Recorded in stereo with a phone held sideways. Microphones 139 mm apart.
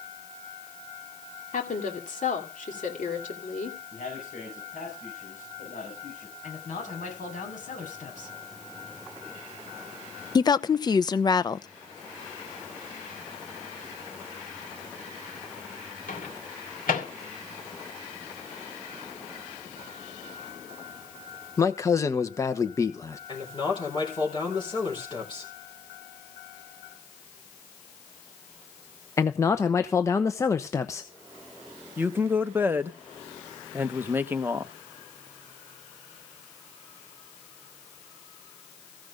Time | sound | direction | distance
1.5 | a woman speaking | 70° left (ahead or behind) | 2.5 m
3.9 | a man speaking | 70° left (ahead or behind) | 6.5 m
6.4 | a man speaking | 70° left (ahead or behind) | 9 m
10.3 | a woman speaking | 30° left (ahead or behind) | 0.5 m
16.1 | a microwave | 85° left | 2.5 m
21.6 | a man speaking | 20° left (ahead or behind) | 1.1 m
23.3 | a man speaking | 35° left (ahead or behind) | 4.5 m
29.2 | a man speaking | 20° left (ahead or behind) | 0.7 m
32.0 | a woman speaking | 15° right (ahead or behind) | 0.8 m